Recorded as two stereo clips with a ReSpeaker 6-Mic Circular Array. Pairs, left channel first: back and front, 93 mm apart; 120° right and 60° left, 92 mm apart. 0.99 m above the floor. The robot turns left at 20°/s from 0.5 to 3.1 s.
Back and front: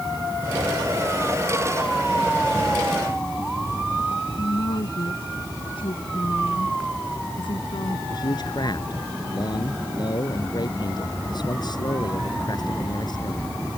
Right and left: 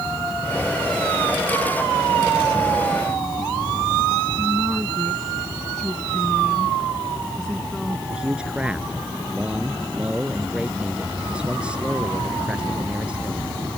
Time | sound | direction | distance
4.4 | a woman speaking | 155° left | ?
8.1 | a man speaking | 140° left | ?